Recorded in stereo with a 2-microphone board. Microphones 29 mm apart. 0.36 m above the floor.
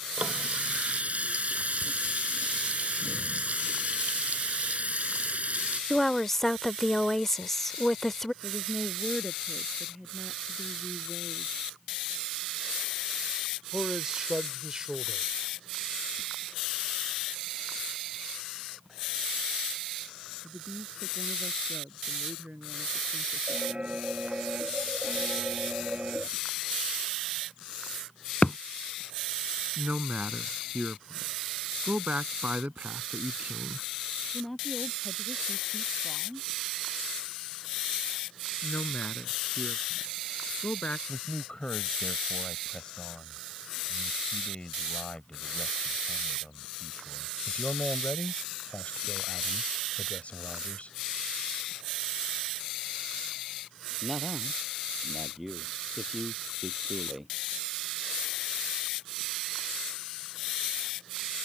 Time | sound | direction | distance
0.2 | a running tap | 50° right (ahead or behind) | ?
5.9 | a woman speaking | 10° left (ahead or behind) | ?
8.4 | a woman speaking | 5° right (ahead or behind) | ?
13.7 | a man speaking | 25° right (ahead or behind) | ?
20.4 | a woman speaking | 75° right (ahead or behind) | ?
23.5 | an alarm | 45° right (ahead or behind) | ?
28.4 | a thud | 50° left (ahead or behind) | ?
29.8 | a man speaking | 60° right (ahead or behind) | ?
34.3 | a woman speaking | centre (ahead or behind) | ?
38.6 | a man speaking | 60° left (ahead or behind) | ?
41.1 | a man speaking | 35° left (ahead or behind) | ?
47.5 | a man speaking | 50° left (ahead or behind) | ?
54.0 | a man speaking | 10° right (ahead or behind) | ?